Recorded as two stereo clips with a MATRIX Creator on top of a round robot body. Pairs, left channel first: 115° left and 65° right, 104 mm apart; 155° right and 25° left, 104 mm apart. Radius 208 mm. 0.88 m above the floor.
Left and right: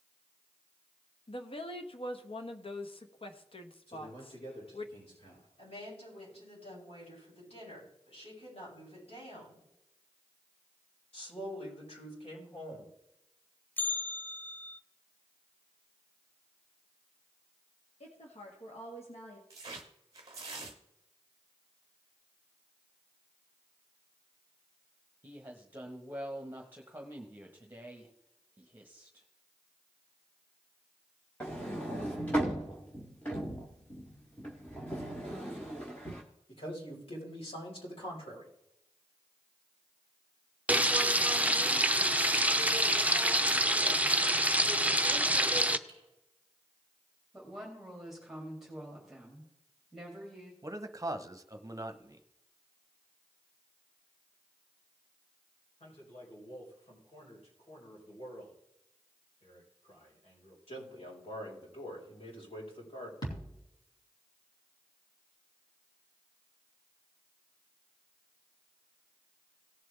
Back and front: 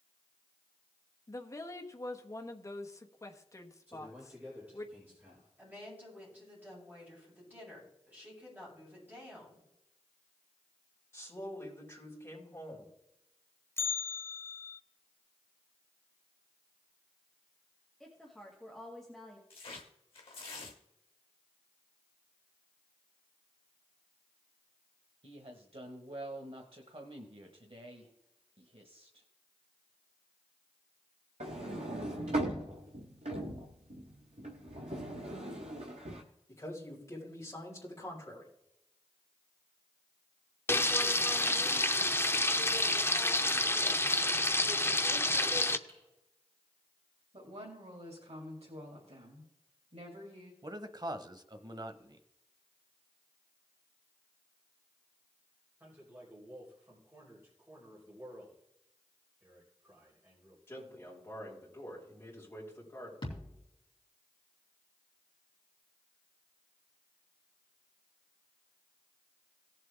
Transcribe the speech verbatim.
The village was one of those sequestered So they went spots together to the where king's path. Amanda went to the dumbwaiter for the dinner, but she could not move it down. Slowly, the truth came home. If the heart were always malleable. He has done well not to come in here today, he hissed. Because you've given me signs to the contrary. But one rule is common to all of them. Never use... What are the causes of monotony? Hunted like a wolf from corner to corner of the world, Eric cried angrily. Gently unbarring the door, he made his way to the garden.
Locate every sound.
1.3 s a woman speaking: 145° left, 1.2 m
3.9 s a man speaking: 95° left, 5 m
5.6 s a woman speaking: 95° left, 8 m
11.1 s a woman speaking: 135° left, 6 m
13.8 s a bell: 165° left, 0.8 m
18.0 s a woman speaking: 115° left, 1.9 m
19.5 s tearing paper: 125° right, 0.6 m
25.2 s a woman speaking: 5° left, 1.4 m
31.4 s a sliding door: 35° left, 0.7 m
36.5 s a man speaking: 140° left, 4.5 m
40.7 s frying: 125° right, 0.8 m
45.9 s typing on a keyboard: 120° left, 8 m
47.3 s a woman speaking: 20° left, 3 m
50.6 s a man speaking: 15° right, 1.1 m
55.8 s a man speaking: 90° left, 4 m
60.7 s a man speaking: 135° left, 5 m
63.2 s a thud: 160° left, 4 m